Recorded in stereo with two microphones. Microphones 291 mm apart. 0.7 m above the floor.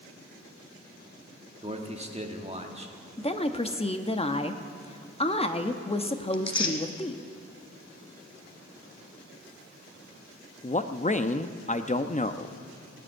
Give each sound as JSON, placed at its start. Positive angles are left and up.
{"t": 1.6, "sound": "a man speaking", "side_deg": -20, "distance_m": 1.5}
{"t": 3.2, "sound": "a woman speaking", "side_deg": 20, "distance_m": 0.7}
{"t": 6.3, "sound": "tearing paper", "side_deg": 70, "distance_m": 1.5}
{"t": 10.6, "sound": "a man speaking", "side_deg": 25, "distance_m": 0.6}